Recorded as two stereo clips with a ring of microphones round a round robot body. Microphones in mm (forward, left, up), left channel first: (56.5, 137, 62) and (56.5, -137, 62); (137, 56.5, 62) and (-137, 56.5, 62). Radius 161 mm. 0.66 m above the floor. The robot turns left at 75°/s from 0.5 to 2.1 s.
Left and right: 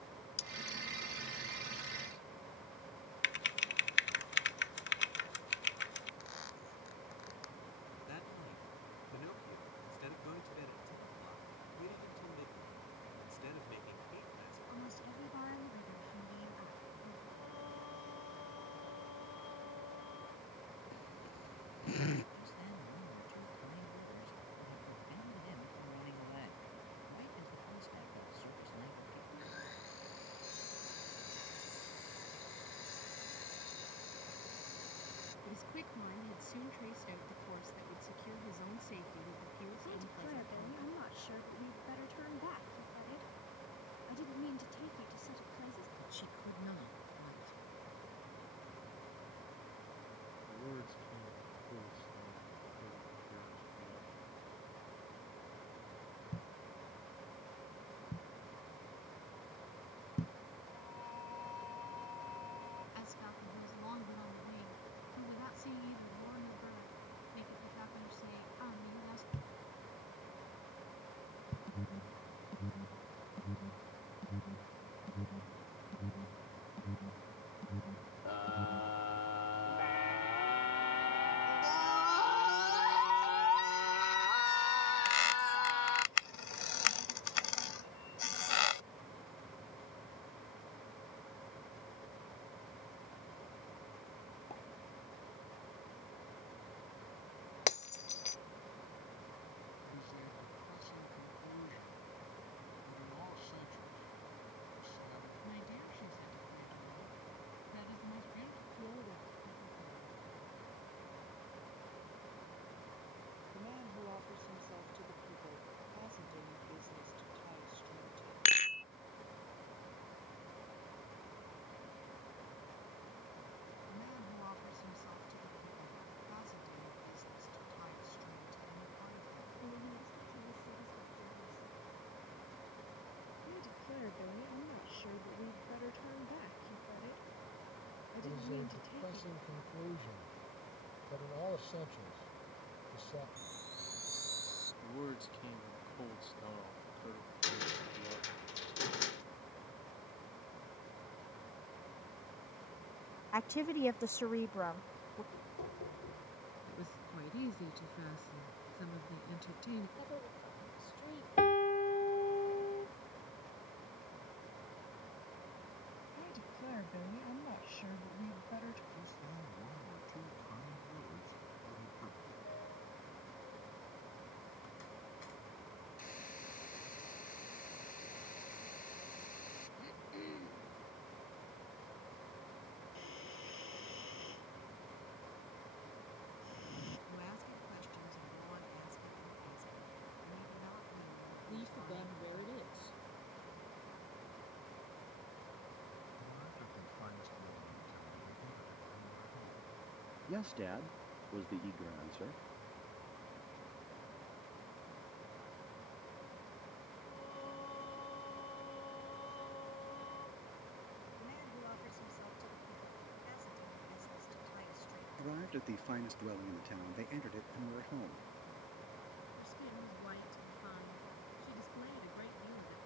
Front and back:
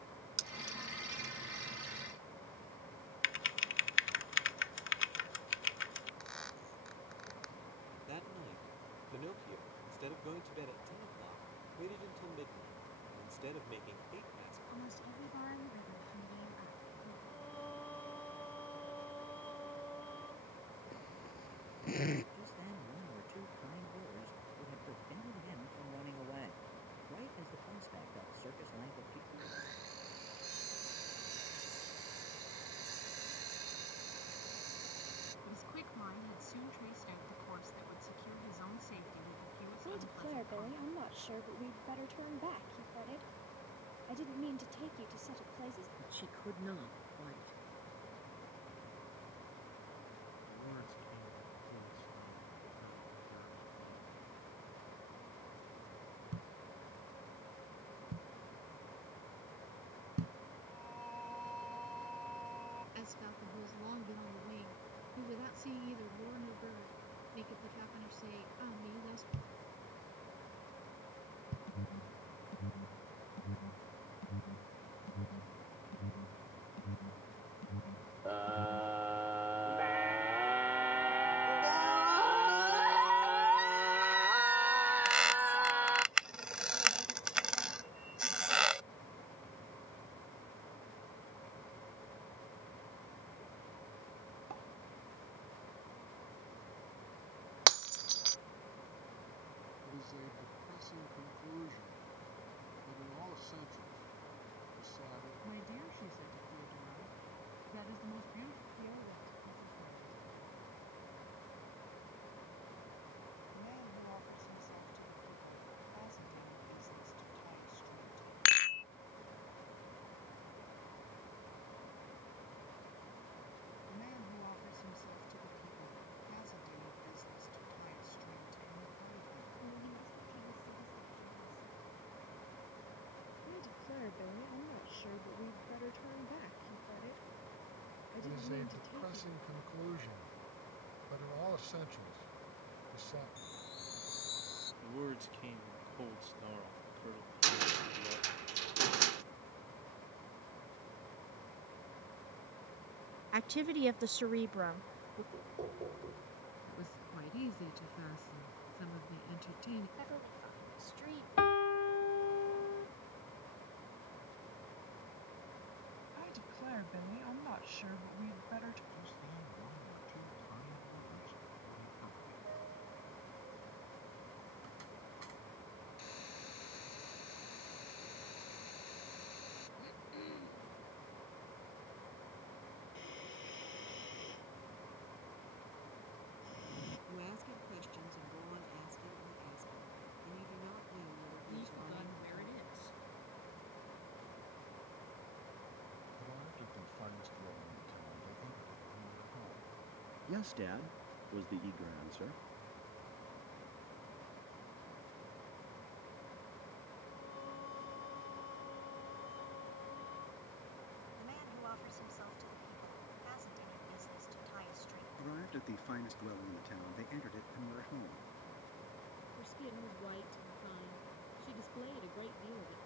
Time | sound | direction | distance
0.4 | keys jangling | 160° left | ?
3.2 | typing on a keyboard | 40° left | ?
6.2 | a squeak | 90° left | ?
8.1 | a man speaking | 115° left | ?
14.7 | a woman speaking | 50° left | ?
17.2 | singing | 85° left | ?
20.9 | a zipper | 60° left | ?
22.3 | a man speaking | 100° left | ?
29.3 | sawing | 145° left | ?
35.5 | a woman speaking | 30° left | ?
39.9 | a woman speaking | 115° left | ?
46.0 | a woman speaking | 95° left | ?
50.5 | a man speaking | 15° left | ?
56.3 | a thud | 160° left | ?
60.7 | singing | 90° left | ?
63.0 | a woman speaking | 120° left | ?
69.3 | a thud | 155° left | ?
71.7 | an alarm | 20° left | ?
78.2 | a scream | 95° left | ?
85.0 | a squeak | 95° left | ?
94.5 | a pop | 160° left | ?
97.7 | breaking glass | 160° left | ?
99.8 | a man speaking | 105° left | ?
105.4 | a woman speaking | 100° left | ?
108.7 | a woman speaking | 165° left | ?
113.5 | a woman speaking | 20° right | ?
118.5 | a rattle | 25° left | ?
123.9 | a woman speaking | 60° left | ?
129.6 | a woman speaking | 35° left | ?
133.5 | a woman speaking | 45° left | ?
138.2 | a man speaking | 160° left | ?
143.4 | a chime | 15° right | ?
144.8 | a man speaking | 145° left | ?
147.4 | a cupboard door | 145° left | ?
153.3 | a woman speaking | 165° left | ?
155.3 | knocking | 120° left | ?
156.7 | a woman speaking | 40° left | ?
160.0 | a woman speaking | 165° left | ?
161.4 | a piano | 25° left | ?
166.2 | a woman speaking | 155° left | ?
168.9 | a man speaking | 10° left | ?
172.4 | a chime | 140° left | ?
176.0 | a hiss | 30° left | ?
179.8 | throat clearing | 30° left | ?
182.9 | breathing | 45° left | ?
187.1 | a woman speaking | 110° left | ?
191.5 | a woman speaking | 20° left | ?
196.2 | a man speaking | 115° left | ?
200.3 | a man speaking | 175° right | ?
207.0 | singing | 25° left | ?
211.2 | a woman speaking | 150° left | ?
215.2 | a man speaking | 35° right | ?
219.4 | a woman speaking | 70° left | ?